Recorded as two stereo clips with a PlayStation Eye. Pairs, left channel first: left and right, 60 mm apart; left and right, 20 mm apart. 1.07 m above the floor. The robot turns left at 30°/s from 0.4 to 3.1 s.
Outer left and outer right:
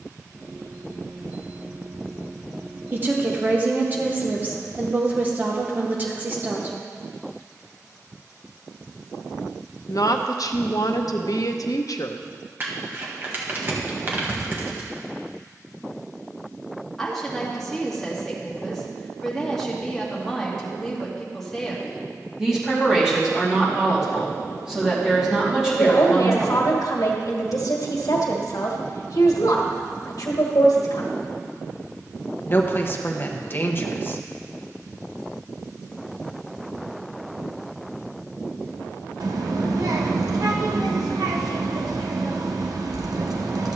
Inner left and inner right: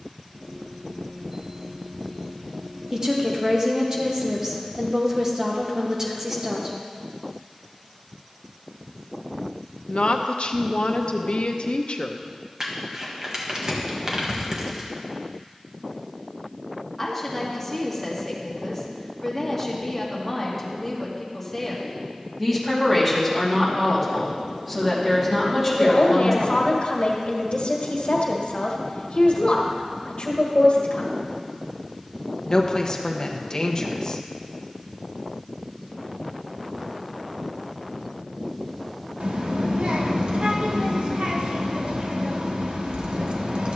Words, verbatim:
He took it, raising it to his lips, and both were startled when the taxi stopped. Not that you wanted to be a teacher. I should like to see you, says Saint Nicholas, for then I should be of a mind to believe what people say of me. These preparations are not volatile, so that there is not much fear of lung trouble. The old man saw them coming. In the distance he said to himself, "Here's luck! A troop of boys is coming." No place for men. Dangerous.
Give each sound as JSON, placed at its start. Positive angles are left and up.
{"t": 2.9, "sound": "a woman speaking", "side_deg": -35, "distance_m": 1.4}
{"t": 9.9, "sound": "a woman speaking", "side_deg": 70, "distance_m": 0.6}
{"t": 12.6, "sound": "crumpling", "side_deg": -35, "distance_m": 1.2}
{"t": 17.0, "sound": "a woman speaking", "side_deg": 5, "distance_m": 1.7}
{"t": 22.4, "sound": "a woman speaking", "side_deg": -10, "distance_m": 2.5}
{"t": 25.7, "sound": "a woman speaking", "side_deg": 70, "distance_m": 1.4}
{"t": 32.5, "sound": "a woman speaking", "side_deg": 35, "distance_m": 0.8}
{"t": 39.2, "sound": "a child speaking", "side_deg": -80, "distance_m": 1.1}